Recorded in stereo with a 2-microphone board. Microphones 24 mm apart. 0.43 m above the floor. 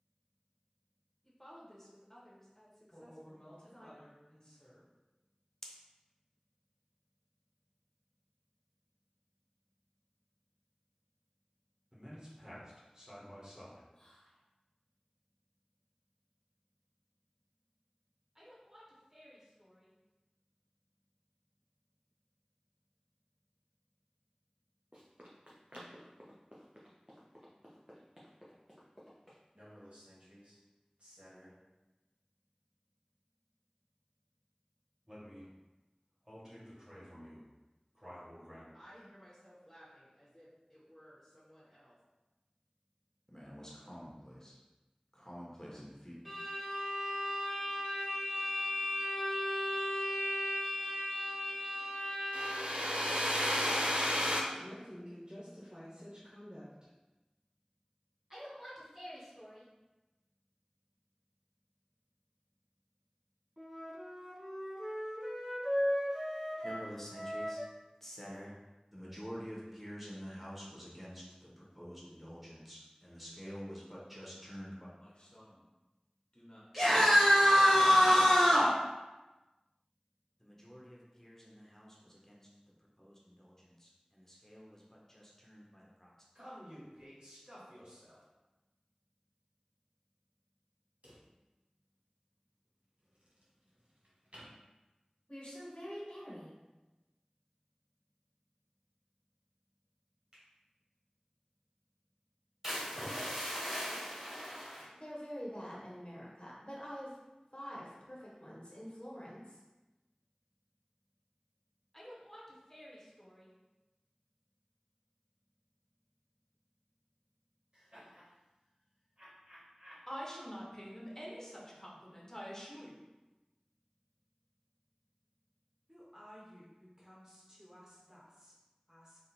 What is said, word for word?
He followed this with others as successful. Pour over melted butter and serve. The minutes passed side by side. I don't want a fairy story. Number of centuries. Center. Let me. I'll take the tray from you, cried old Grant. I hear myself laughing as if it were someone else. The man was commonplace. Commonplace in feet. Nothing need justify such conduct. I don't want a fairy story. Numberless centuries, center. The majority of peers in the House was against the proposed indulgence, and the scale was but just turned by my son. Do not. The majority of peers in the House was against the proposed indulgence, and the scale was but just turned by the proxy. Come, you pig, stuff yourself. We're so very merry. They're very bad in America, but I've five perfect ones in Florence. I don't want a fairy story. I shall not pay them any such compliment, I assure you. Who are you who comes to us thus? Asked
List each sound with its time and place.
1.2 s a woman speaking: 10° left (ahead or behind), 1.0 m
2.9 s a woman speaking: 45° left (ahead or behind), 1.6 m
5.6 s a pop: 10° left (ahead or behind), 0.6 m
11.9 s a man speaking: 30° right (ahead or behind), 1.2 m
13.9 s whispering: 30° left (ahead or behind), 1.8 m
18.4 s a woman speaking: 20° right (ahead or behind), 1.0 m
24.9 s running footsteps: 75° right (ahead or behind), 1.3 m; by 29.4 s centre (ahead or behind), 2 m
29.5 s a man speaking: 60° right (ahead or behind), 2 m
35.1 s a man speaking: 25° right (ahead or behind), 2 m
38.7 s a woman speaking: 5° right (ahead or behind), 1.1 m
43.3 s a man speaking: 20° left (ahead or behind), 1.0 m
46.2 s a violin: 5° right (ahead or behind), 0.8 m
52.3 s a hair dryer: 60° right (ahead or behind), 0.6 m
54.5 s a woman speaking: 40° right (ahead or behind), 1.0 m
58.3 s a woman speaking: 15° right (ahead or behind), 1.2 m
63.6 s a flute: 10° right (ahead or behind), 1.0 m
66.6 s a man speaking: 10° left (ahead or behind), 1.0 m
68.9 s a man speaking: 5° right (ahead or behind), 1.0 m
75.0 s a man speaking: 45° left (ahead or behind), 1.1 m
76.7 s a scream: 5° right (ahead or behind), 1.4 m
80.4 s a man speaking: 15° left (ahead or behind), 0.7 m
86.3 s a man speaking: 40° right (ahead or behind), 1.6 m
91.0 s a drawer: 75° right (ahead or behind), 1.4 m
95.3 s a woman speaking: 55° left (ahead or behind), 1.5 m
100.3 s a finger snap: 35° right (ahead or behind), 1.8 m
102.6 s a splash: 15° right (ahead or behind), 1.4 m
105.0 s a woman speaking: 50° left (ahead or behind), 1.2 m
111.9 s a woman speaking: 15° left (ahead or behind), 0.9 m
117.7 s laughter: 55° right (ahead or behind), 2 m
120.1 s a woman speaking: 25° left (ahead or behind), 0.8 m
125.9 s a woman speaking: 25° right (ahead or behind), 0.9 m